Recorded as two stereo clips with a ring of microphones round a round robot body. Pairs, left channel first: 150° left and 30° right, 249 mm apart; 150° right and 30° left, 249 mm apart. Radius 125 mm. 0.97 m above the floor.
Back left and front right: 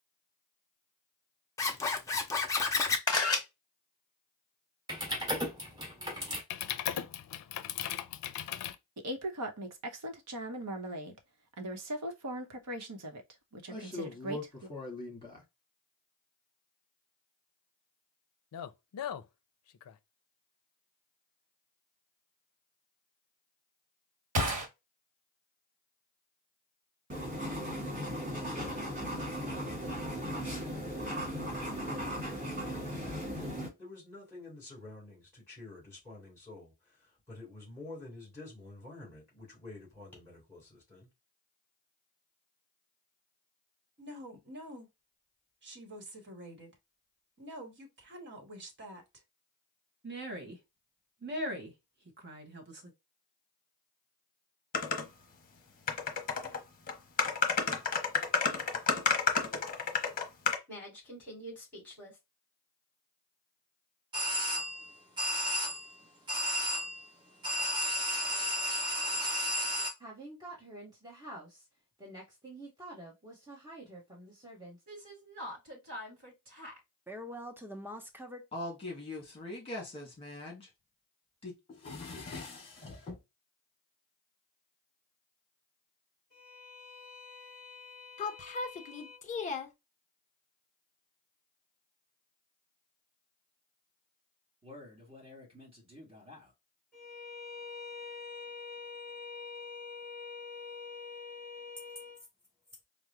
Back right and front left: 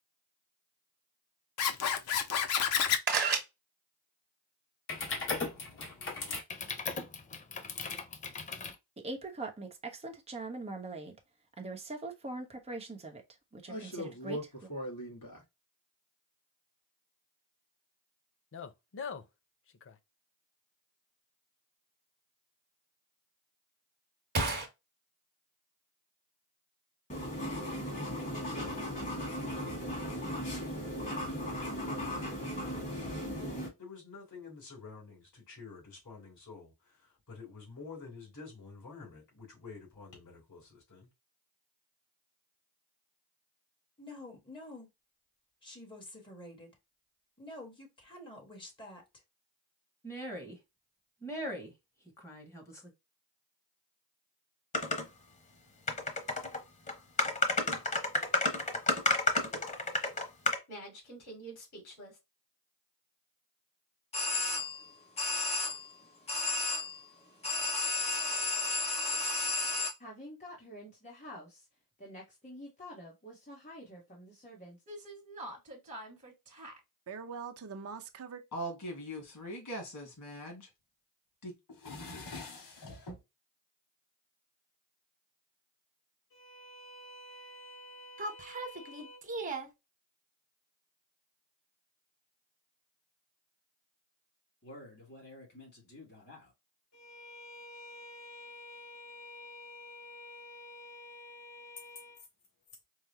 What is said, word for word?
The apricot makes excellent jam and marmalade, and there are several foreign preparations of it, which are I considered great. Look before I lean back. No, no, she cried. There was nothing in the surroundings to cheer a desponding soul, but it was more than his dismal environment which weighed upon the medical assistant. No, no, she vociferated. No, you cannot wish that. Mary, Mary, he cried helplessly. Madge continued speechless. Having got her into the house, the next thing he thought of was to hide her from the servants. This is not a time for tact. Farewell to the moss-covered... I'll give you three guesses, Madge. De- How perfectly dear! Word of what Eric meant to do got out.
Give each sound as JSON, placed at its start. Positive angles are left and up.
{"t": 1.6, "sound": "a zipper", "azimuth_deg": -135, "distance_m": 0.6}
{"t": 3.1, "sound": "a camera shutter", "azimuth_deg": 75, "distance_m": 1.0}
{"t": 4.9, "sound": "typing on a keyboard", "azimuth_deg": -105, "distance_m": 1.6}
{"t": 6.5, "sound": "typing on a keyboard", "azimuth_deg": 150, "distance_m": 0.5}
{"t": 9.0, "sound": "a woman speaking", "azimuth_deg": -35, "distance_m": 0.8}
{"t": 13.7, "sound": "a man speaking", "azimuth_deg": -140, "distance_m": 2.5}
{"t": 18.5, "sound": "a man speaking", "azimuth_deg": 175, "distance_m": 0.5}
{"t": 24.4, "sound": "a gunshot", "azimuth_deg": -15, "distance_m": 1.0}
{"t": 27.1, "sound": "writing", "azimuth_deg": -90, "distance_m": 1.7}
{"t": 33.8, "sound": "a man speaking", "azimuth_deg": -130, "distance_m": 3.0}
{"t": 40.1, "sound": "tapping", "azimuth_deg": -125, "distance_m": 2.0}
{"t": 44.0, "sound": "a woman speaking", "azimuth_deg": -80, "distance_m": 1.2}
{"t": 50.0, "sound": "a woman speaking", "azimuth_deg": -70, "distance_m": 1.4}
{"t": 54.7, "sound": "typing on a keyboard", "azimuth_deg": 170, "distance_m": 0.9}
{"t": 60.7, "sound": "a woman speaking", "azimuth_deg": -125, "distance_m": 2.5}
{"t": 64.1, "sound": "a doorbell", "azimuth_deg": -95, "distance_m": 1.2}
{"t": 70.0, "sound": "a woman speaking", "azimuth_deg": -100, "distance_m": 1.1}
{"t": 74.9, "sound": "a woman speaking", "azimuth_deg": -25, "distance_m": 1.3}
{"t": 77.1, "sound": "a woman speaking", "azimuth_deg": 50, "distance_m": 0.6}
{"t": 78.5, "sound": "a woman speaking", "azimuth_deg": -140, "distance_m": 1.7}
{"t": 81.7, "sound": "a drawer", "azimuth_deg": -140, "distance_m": 1.5}
{"t": 86.3, "sound": "a violin", "azimuth_deg": -135, "distance_m": 3.0}
{"t": 88.2, "sound": "a woman speaking", "azimuth_deg": 90, "distance_m": 0.9}
{"t": 94.6, "sound": "a man speaking", "azimuth_deg": -100, "distance_m": 2.0}
{"t": 96.9, "sound": "a violin", "azimuth_deg": -125, "distance_m": 2.5}
{"t": 101.8, "sound": "keys jangling", "azimuth_deg": -110, "distance_m": 2.0}